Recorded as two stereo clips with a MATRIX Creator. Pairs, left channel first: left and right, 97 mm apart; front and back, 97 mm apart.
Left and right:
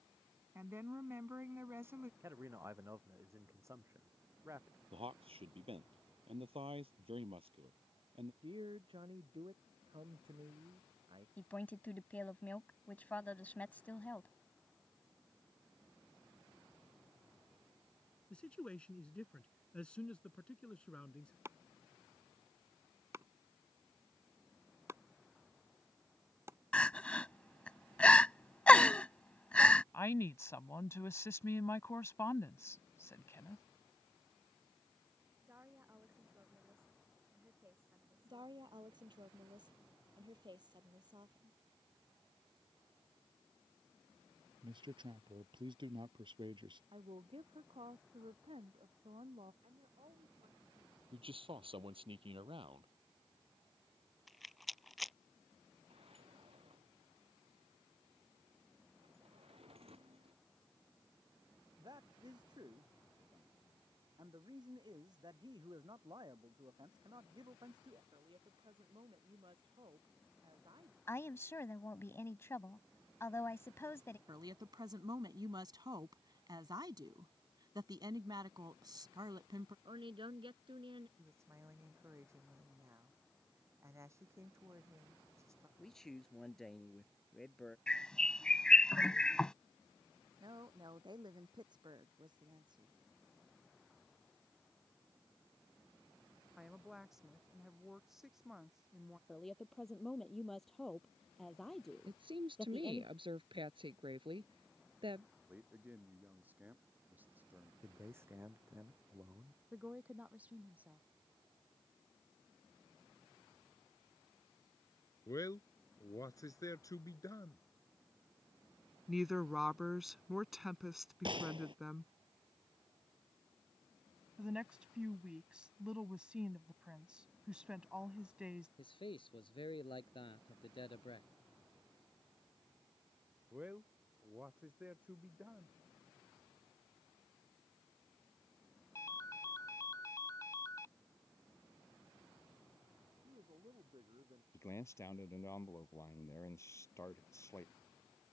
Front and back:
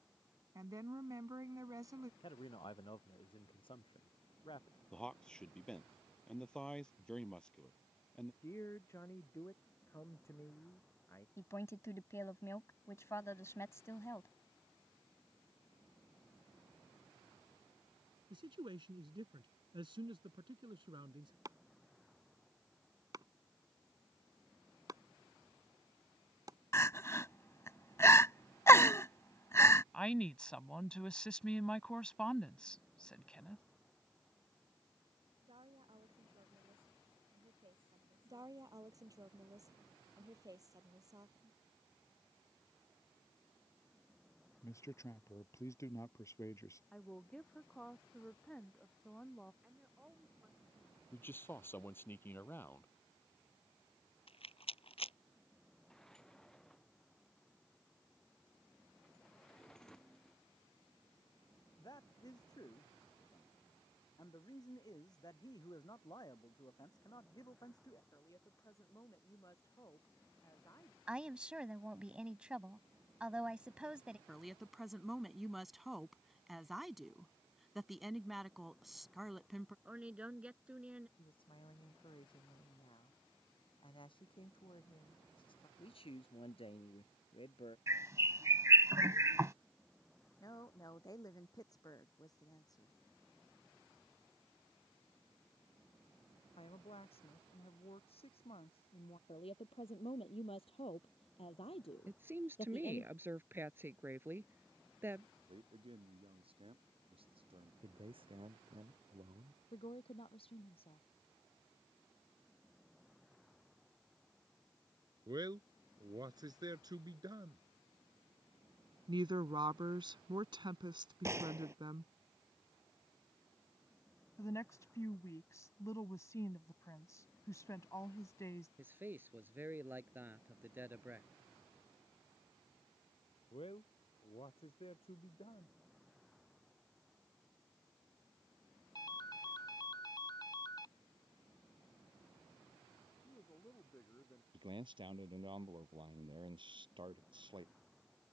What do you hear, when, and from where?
0.6 s a woman speaking: 145° right
2.2 s a man speaking: 30° right
4.9 s a man speaking: 80° right
8.4 s a man speaking: 60° right
11.4 s a woman speaking: 30° left
18.3 s a man speaking: 165° left
21.4 s chopping: 145° right
26.7 s crying: 25° left
29.9 s a woman speaking: 70° left
35.4 s a woman speaking: 155° right
38.2 s a woman speaking: 130° right
44.6 s a man speaking: 55° right
46.9 s a woman speaking: 80° right
49.6 s a woman speaking: 100° right
51.1 s a man speaking: 65° right
54.3 s a rattle: straight ahead
55.9 s a sliding door: 85° right
61.8 s a man speaking: 45° right
68.1 s a woman speaking: 55° right
71.1 s a woman speaking: 110° left
74.3 s a woman speaking: 90° right
79.8 s a woman speaking: 105° right
81.2 s a woman speaking: 30° right
85.8 s a man speaking: 5° left
87.9 s a bird: 165° left
90.4 s a woman speaking: 50° right
96.6 s a woman speaking: 5° right
99.3 s a woman speaking: 5° left
102.1 s a woman speaking: 115° right
105.5 s a man speaking: 160° right
107.8 s a man speaking: 155° right
109.7 s a woman speaking: 15° right
115.3 s a man speaking: 140° left
119.1 s a woman speaking: 175° right
121.2 s a gunshot: 120° right
124.4 s a woman speaking: 20° right
128.8 s a man speaking: 110° left
133.5 s a man speaking: 15° right
138.9 s a ringtone: 35° left
143.2 s a man speaking: 60° right
144.5 s a man speaking: 150° left